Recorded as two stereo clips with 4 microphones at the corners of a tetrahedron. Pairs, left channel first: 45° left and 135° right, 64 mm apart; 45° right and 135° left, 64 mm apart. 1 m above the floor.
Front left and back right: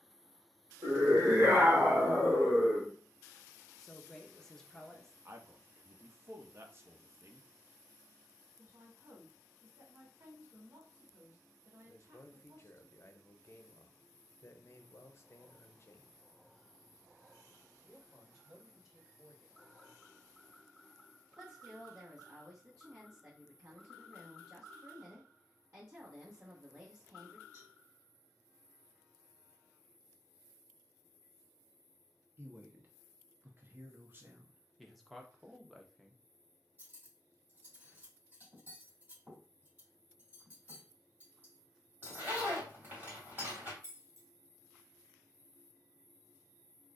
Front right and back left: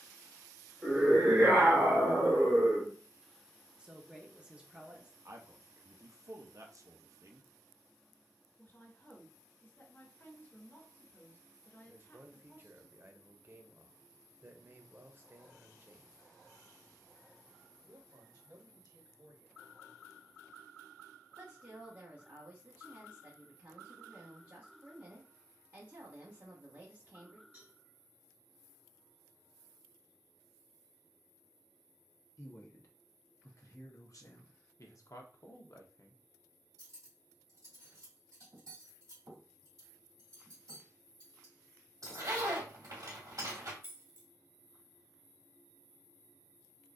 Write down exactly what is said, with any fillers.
So great was his prowess. I've got to be full of that sort of thing. What I hope is that my friends will not suppose that I attack the There's one feature of the Idaho game law that may well stand unchanged. Your farms no can take order. But still, there is always the chance that he would come into the room just for a minute and tell them some of the latest Cambridge. He waited, but could hear no sound. He has caught cold, I think.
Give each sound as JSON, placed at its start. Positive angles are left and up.
{"t": 0.8, "sound": "a scream", "azimuth_deg": -165, "distance_m": 1.5}
{"t": 3.8, "sound": "a man speaking", "azimuth_deg": 110, "distance_m": 0.7}
{"t": 5.2, "sound": "a man speaking", "azimuth_deg": 170, "distance_m": 0.7}
{"t": 8.6, "sound": "a woman speaking", "azimuth_deg": -95, "distance_m": 1.7}
{"t": 11.8, "sound": "a man speaking", "azimuth_deg": 85, "distance_m": 0.6}
{"t": 17.8, "sound": "a man speaking", "azimuth_deg": 135, "distance_m": 1.8}
{"t": 21.4, "sound": "a woman speaking", "azimuth_deg": 175, "distance_m": 1.3}
{"t": 27.5, "sound": "a cowbell", "azimuth_deg": -170, "distance_m": 1.8}
{"t": 32.4, "sound": "a man speaking", "azimuth_deg": -80, "distance_m": 0.8}
{"t": 34.8, "sound": "a man speaking", "azimuth_deg": -45, "distance_m": 0.7}
{"t": 36.8, "sound": "cutlery clinking", "azimuth_deg": 160, "distance_m": 2.5}
{"t": 42.0, "sound": "a zipper", "azimuth_deg": 160, "distance_m": 2.5}
{"t": 43.8, "sound": "keys jangling", "azimuth_deg": -170, "distance_m": 0.9}